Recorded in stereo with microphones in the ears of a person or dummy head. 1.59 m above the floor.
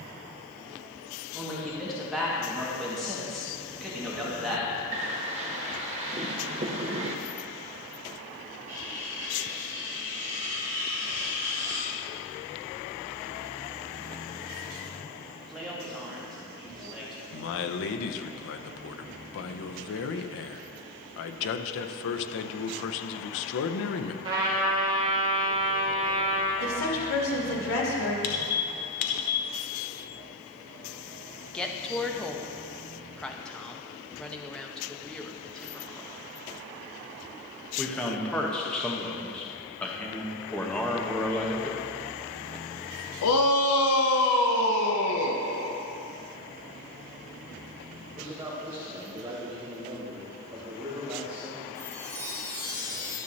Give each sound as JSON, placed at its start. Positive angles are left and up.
{"t": 1.3, "sound": "a man speaking", "side_deg": -5, "distance_m": 1.7}
{"t": 4.9, "sound": "a bird", "side_deg": -40, "distance_m": 0.9}
{"t": 8.7, "sound": "cutlery clinking", "side_deg": -50, "distance_m": 2.5}
{"t": 15.4, "sound": "a man speaking", "side_deg": -10, "distance_m": 1.9}
{"t": 17.3, "sound": "a man speaking", "side_deg": 65, "distance_m": 0.6}
{"t": 24.2, "sound": "a trumpet", "side_deg": -30, "distance_m": 1.2}
{"t": 26.6, "sound": "a woman speaking", "side_deg": 75, "distance_m": 2.0}
{"t": 28.2, "sound": "a squeak", "side_deg": 40, "distance_m": 0.7}
{"t": 31.5, "sound": "a woman speaking", "side_deg": 0, "distance_m": 0.7}
{"t": 37.8, "sound": "a man speaking", "side_deg": 0, "distance_m": 1.0}
{"t": 43.2, "sound": "a shout", "side_deg": 90, "distance_m": 0.7}
{"t": 48.1, "sound": "a man speaking", "side_deg": -25, "distance_m": 1.8}
{"t": 51.8, "sound": "a chime", "side_deg": -60, "distance_m": 2.5}